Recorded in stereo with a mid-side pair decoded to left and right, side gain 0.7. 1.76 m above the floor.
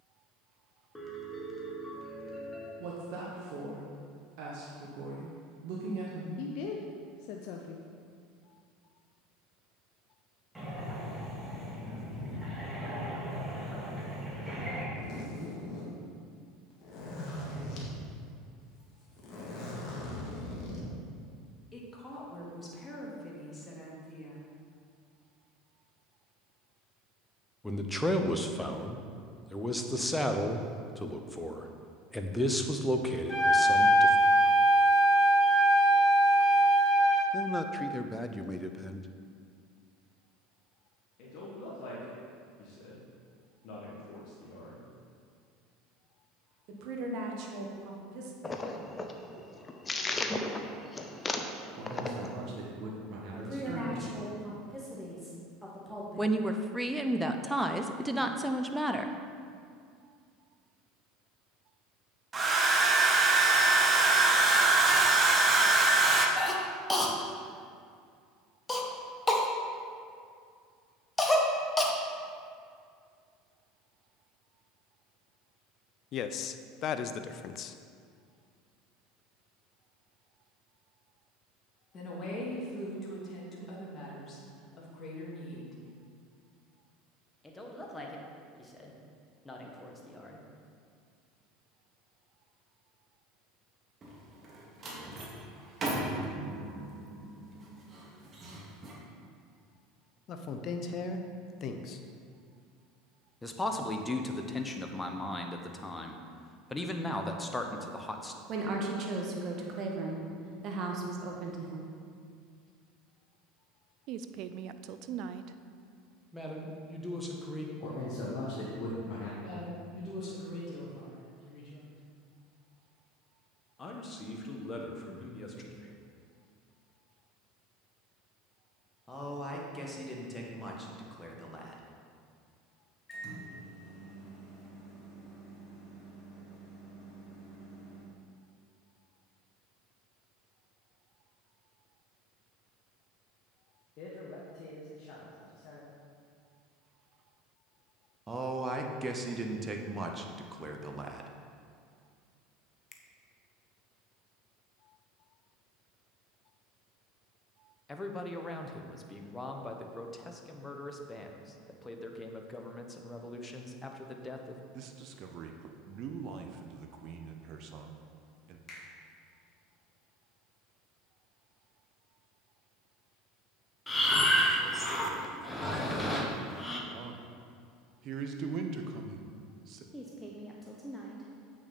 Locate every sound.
0.9 s a piano: 15° left, 1.7 m
2.8 s a woman speaking: 70° right, 1.3 m
6.4 s a woman speaking: 65° left, 0.6 m
10.6 s breathing: 5° right, 2.5 m
14.9 s a zipper: 50° left, 2.0 m
21.7 s a woman speaking: 20° left, 2 m
27.6 s a man speaking: 5° left, 0.8 m
33.3 s a flute: 25° left, 2 m
37.3 s a man speaking: 10° left, 0.6 m
41.2 s a man speaking: 60° left, 1.8 m
46.7 s a woman speaking: 65° right, 1.6 m
48.4 s a splash: 20° left, 0.7 m
51.8 s a man speaking: 55° right, 1.5 m
53.3 s a woman speaking: 5° left, 2 m
56.2 s a woman speaking: straight ahead, 0.7 m
62.3 s a hair dryer: 20° right, 1.1 m
66.4 s a cough: 15° left, 1.6 m
76.1 s a man speaking: 50° left, 0.5 m
81.9 s a woman speaking: 40° left, 2.5 m
87.4 s a man speaking: 15° left, 1.6 m
94.0 s a door slam: 30° right, 2 m
100.3 s a man speaking: 45° left, 0.8 m
103.4 s a man speaking: 15° left, 0.9 m
108.5 s a woman speaking: 45° right, 1.6 m
114.1 s a woman speaking: 60° right, 0.5 m
116.3 s a man speaking: 5° left, 1.7 m
117.8 s a man speaking: 55° left, 1.5 m
119.4 s a man speaking: 40° left, 2.5 m
123.8 s a man speaking: 30° left, 1.4 m
129.1 s a man speaking: 10° left, 1.8 m
133.1 s a microwave: 30° left, 2.5 m
144.0 s a man speaking: 55° left, 1.5 m
148.3 s a man speaking: 15° right, 0.9 m
152.9 s a finger snap: 35° left, 0.9 m
157.9 s a man speaking: 20° left, 1.0 m
164.7 s a man speaking: 55° right, 0.8 m
168.7 s a finger snap: 30° left, 2.5 m
173.9 s breathing: 10° left, 1.2 m
176.9 s a man speaking: 50° right, 1.1 m
179.9 s a woman speaking: 5° left, 0.9 m